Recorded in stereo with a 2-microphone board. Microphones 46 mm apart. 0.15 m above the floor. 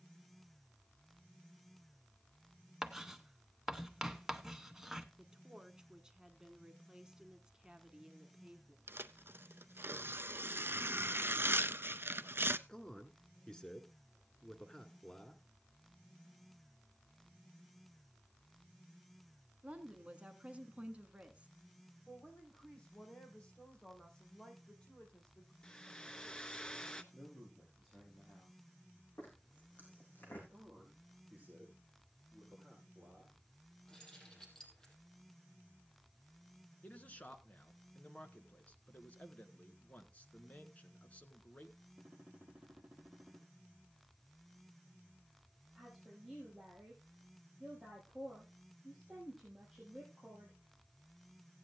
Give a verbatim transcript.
The torch, which had been replaced in its cavity in the pavement. "On," he said, with a half laugh. London was our present point of rest. For will increase whate'er bestows on us of light gratuitous the... No movement concerning the house. "On," he said, with a half laugh. It is a shop now, in the marketplace, but it was evidently once the mansion of some great... As for you, Larry, you'll die poor. You spend too much in whipcord.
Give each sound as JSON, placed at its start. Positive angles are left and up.
{"t": 2.8, "sound": "writing", "side_deg": -10, "distance_m": 0.8}
{"t": 5.2, "sound": "a woman speaking", "side_deg": -15, "distance_m": 1.3}
{"t": 8.9, "sound": "tearing paper", "side_deg": -60, "distance_m": 0.5}
{"t": 12.7, "sound": "a man speaking", "side_deg": 15, "distance_m": 1.6}
{"t": 19.6, "sound": "a woman speaking", "side_deg": -30, "distance_m": 1.4}
{"t": 22.1, "sound": "a woman speaking", "side_deg": 20, "distance_m": 5.5}
{"t": 25.6, "sound": "a hair dryer", "side_deg": 15, "distance_m": 0.8}
{"t": 27.1, "sound": "a man speaking", "side_deg": 5, "distance_m": 5.5}
{"t": 29.2, "sound": "a zipper", "side_deg": 35, "distance_m": 4.0}
{"t": 30.5, "sound": "a man speaking", "side_deg": -35, "distance_m": 7.5}
{"t": 33.9, "sound": "keys jangling", "side_deg": 10, "distance_m": 3.5}
{"t": 36.8, "sound": "a man speaking", "side_deg": 35, "distance_m": 1.6}
{"t": 42.0, "sound": "a gunshot", "side_deg": -30, "distance_m": 5.0}
{"t": 45.8, "sound": "a woman speaking", "side_deg": -5, "distance_m": 5.5}